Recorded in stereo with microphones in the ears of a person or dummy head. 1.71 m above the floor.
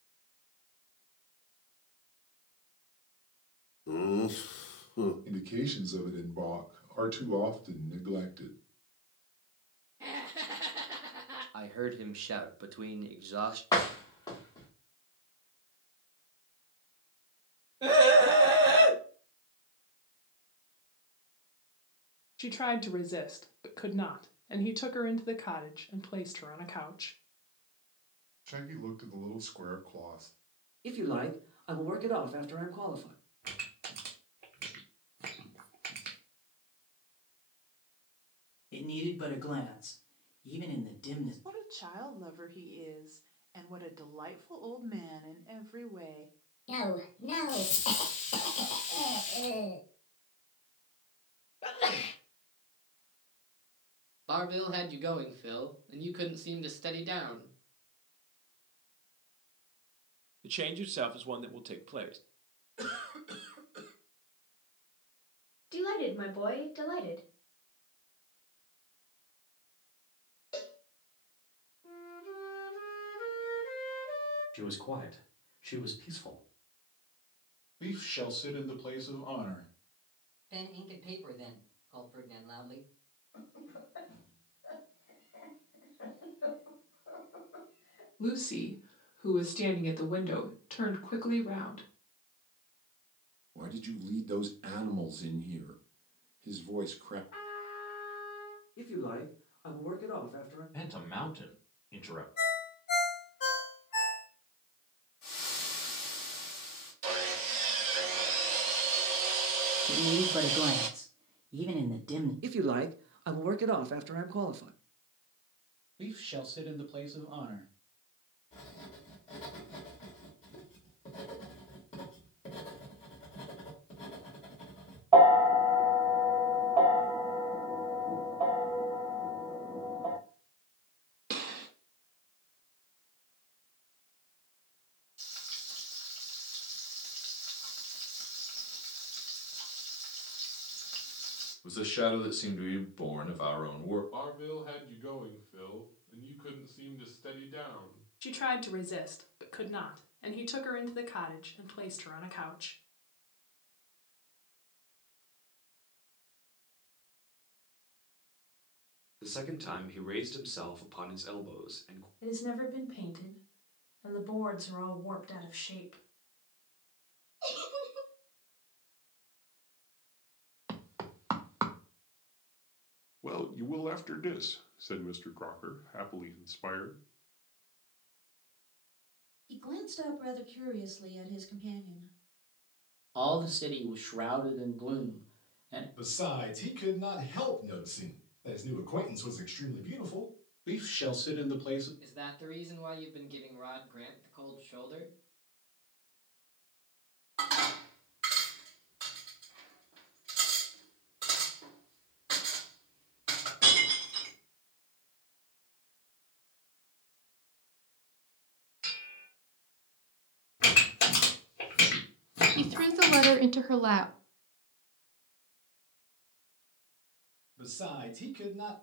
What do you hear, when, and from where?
3.9 s laughter: 55° left (ahead or behind), 0.7 m; by 5.2 s 45° left (ahead or behind), 0.5 m
5.2 s a man speaking: 55° right (ahead or behind), 1.9 m
10.0 s laughter: 20° right (ahead or behind), 0.6 m
11.5 s a man speaking: 80° right, 0.8 m
13.7 s a door slam: 25° left (ahead or behind), 1.1 m
17.8 s a scream: 30° right (ahead or behind), 2.5 m
22.4 s a woman speaking: 20° left (ahead or behind), 0.6 m
28.5 s a man speaking: 45° right (ahead or behind), 0.8 m
30.8 s a man speaking: 35° right (ahead or behind), 1.3 m
33.4 s a pop: 50° right (ahead or behind), 0.7 m
38.7 s a man speaking: 65° left (ahead or behind), 2.0 m
41.5 s a woman speaking: 20° right (ahead or behind), 0.7 m
46.7 s a cough: 40° left (ahead or behind), 0.8 m
51.6 s a sneeze: 35° left (ahead or behind), 0.7 m
54.3 s a man speaking: 60° right (ahead or behind), 1.1 m
60.4 s a man speaking: 40° right (ahead or behind), 0.6 m
62.8 s a cough: 35° right (ahead or behind), 2.0 m
65.7 s a woman speaking: 20° left (ahead or behind), 1.4 m
70.5 s a cowbell: 20° left (ahead or behind), 0.6 m
71.8 s a flute: 20° left (ahead or behind), 1.7 m
74.5 s a man speaking: 35° left (ahead or behind), 1.7 m
77.8 s a man speaking: 30° left (ahead or behind), 1.9 m
80.5 s a man speaking: 35° right (ahead or behind), 2 m
83.3 s laughter: 65° left (ahead or behind), 1.7 m
88.2 s a woman speaking: 40° left (ahead or behind), 1.4 m
93.5 s a man speaking: 45° right (ahead or behind), 1.1 m
97.3 s a trumpet: 55° left (ahead or behind), 2.0 m
98.8 s a man speaking: 65° left (ahead or behind), 1.3 m
100.7 s a man speaking: 10° left (ahead or behind), 1.1 m
102.4 s a ringtone: 50° left (ahead or behind), 2 m
105.2 s frying: 50° left (ahead or behind), 2.5 m
107.0 s sawing: 45° right (ahead or behind), 1.5 m
109.9 s a man speaking: 20° right (ahead or behind), 0.6 m
112.4 s a man speaking: 65° right (ahead or behind), 0.6 m
116.0 s a man speaking: 25° right (ahead or behind), 0.9 m
118.5 s writing: 35° left (ahead or behind), 2.0 m
125.1 s a bell: 20° right (ahead or behind), 1.6 m
131.3 s a gunshot: 50° right (ahead or behind), 1.0 m
135.2 s frying: 35° right (ahead or behind), 0.9 m
141.6 s a man speaking: 60° left (ahead or behind), 1.2 m
144.1 s a man speaking: 20° left (ahead or behind), 1.8 m
148.2 s a woman speaking: 70° left (ahead or behind), 0.9 m
159.2 s a man speaking: centre (ahead or behind), 0.9 m
162.2 s a woman speaking: 65° left (ahead or behind), 1.7 m
167.4 s a giggle: 25° right (ahead or behind), 2 m
170.7 s knocking: 15° right (ahead or behind), 0.5 m
173.2 s a man speaking: 20° left (ahead or behind), 0.6 m
179.5 s a woman speaking: 55° right (ahead or behind), 2.5 m
183.2 s a man speaking: 30° right (ahead or behind), 1.1 m
185.9 s a man speaking: 55° left (ahead or behind), 2.5 m
190.7 s a man speaking: 65° left (ahead or behind), 1.2 m
192.0 s a man speaking: 35° right (ahead or behind), 1.2 m
197.4 s dishes clattering: 40° right (ahead or behind), 2 m
203.6 s breaking glass: 55° right (ahead or behind), 2.0 m
208.8 s a bell: 45° right (ahead or behind), 0.9 m
210.6 s a pop: 60° left (ahead or behind), 1.4 m
212.6 s a woman speaking: 70° right (ahead or behind), 0.6 m
217.6 s a man speaking: 75° right (ahead or behind), 1.6 m